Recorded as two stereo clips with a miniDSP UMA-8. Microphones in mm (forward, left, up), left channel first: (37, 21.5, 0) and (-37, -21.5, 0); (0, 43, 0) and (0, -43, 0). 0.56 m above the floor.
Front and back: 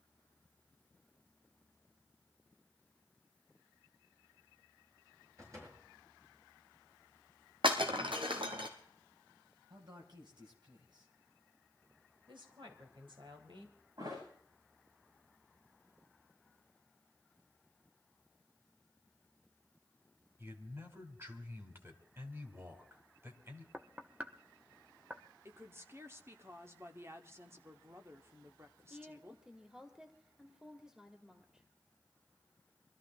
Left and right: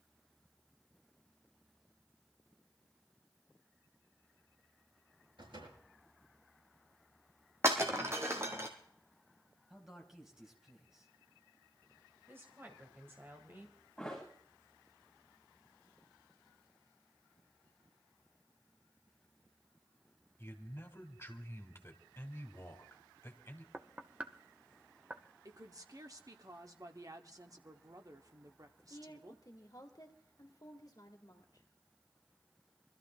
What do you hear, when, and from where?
5.4 s a door slam: 95° right, 6.5 m
7.6 s breaking glass: 150° right, 2.5 m
9.7 s a man speaking: 175° right, 4 m
12.3 s a woman speaking: 150° right, 2.5 m
14.0 s a thud: 175° left, 10 m
20.4 s a man speaking: 150° left, 3 m
23.7 s knocking: 125° right, 0.8 m
25.4 s a woman speaking: 105° right, 1.4 m
28.9 s a woman speaking: 130° left, 2.0 m